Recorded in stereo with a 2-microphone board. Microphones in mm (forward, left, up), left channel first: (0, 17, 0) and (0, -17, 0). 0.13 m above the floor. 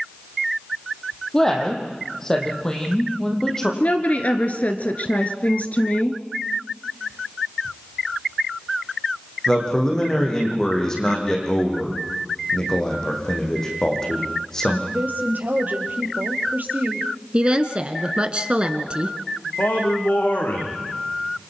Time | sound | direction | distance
1.3 | a woman speaking | 15° left (ahead or behind) | 5 m
3.8 | a woman speaking | 50° left (ahead or behind) | 2 m
9.5 | a man speaking | 15° left (ahead or behind) | 6.5 m
14.9 | a woman speaking | 60° right (ahead or behind) | 3.5 m
17.3 | a woman speaking | 30° right (ahead or behind) | 1.6 m
19.6 | a man speaking | 65° left (ahead or behind) | 8.5 m